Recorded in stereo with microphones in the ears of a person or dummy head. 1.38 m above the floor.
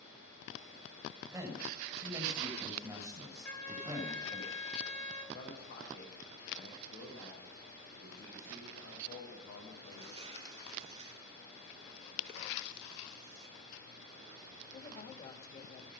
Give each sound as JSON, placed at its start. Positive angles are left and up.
{"t": 1.3, "sound": "a man speaking", "side_deg": -15, "distance_m": 7.0}
{"t": 3.4, "sound": "a trumpet", "side_deg": 5, "distance_m": 4.0}
{"t": 5.3, "sound": "a man speaking", "side_deg": 70, "distance_m": 5.0}
{"t": 9.9, "sound": "tearing paper", "side_deg": -35, "distance_m": 3.5}
{"t": 14.7, "sound": "a woman speaking", "side_deg": 40, "distance_m": 2.5}